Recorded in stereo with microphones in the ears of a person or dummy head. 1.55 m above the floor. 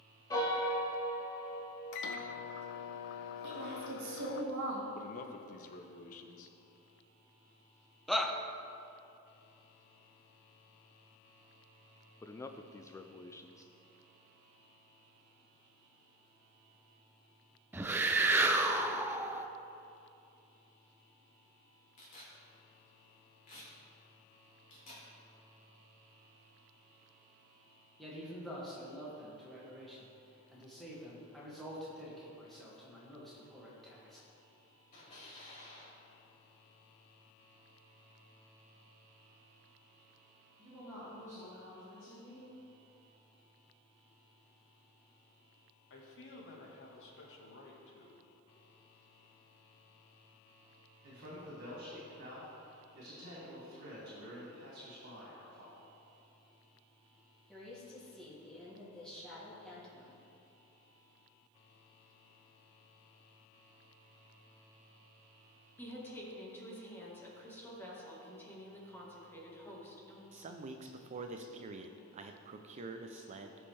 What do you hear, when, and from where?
0.3 s a piano: 25° left (ahead or behind), 2 m
1.9 s a microwave: 65° left (ahead or behind), 0.6 m
3.4 s a woman speaking: 65° right (ahead or behind), 1.7 m
5.0 s a man speaking: 50° left (ahead or behind), 1.0 m
8.1 s a shout: 5° left (ahead or behind), 0.8 m
12.2 s a man speaking: 15° left (ahead or behind), 0.5 m
17.7 s a whoosh: 10° right (ahead or behind), 0.5 m
22.0 s tearing paper: 45° left (ahead or behind), 2.5 m
28.0 s a man speaking: centre (ahead or behind), 2 m
34.9 s an explosion: 40° left (ahead or behind), 3 m
40.6 s a woman speaking: 15° right (ahead or behind), 2.5 m
45.9 s a man speaking: 75° left (ahead or behind), 1.8 m
51.0 s a man speaking: 65° right (ahead or behind), 3 m
57.5 s a woman speaking: 5° left (ahead or behind), 3 m
65.8 s a woman speaking: 15° left (ahead or behind), 1.7 m
70.3 s a man speaking: 40° right (ahead or behind), 0.6 m